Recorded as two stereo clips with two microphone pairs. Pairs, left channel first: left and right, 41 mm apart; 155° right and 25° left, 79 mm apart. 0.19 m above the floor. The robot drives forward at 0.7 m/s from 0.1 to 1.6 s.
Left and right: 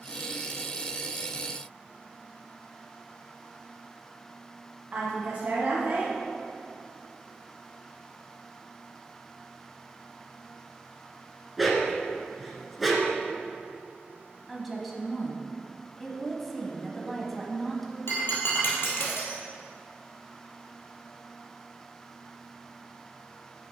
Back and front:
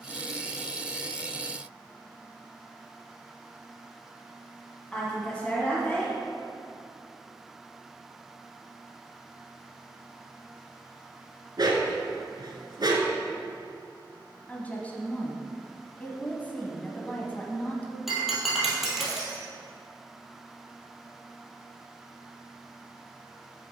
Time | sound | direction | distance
4.9 | a woman speaking | 85° right | 1.3 m
11.6 | a dog barking | straight ahead | 1.2 m
14.5 | a woman speaking | 175° right | 1.0 m
18.1 | breaking glass | 110° left | 2 m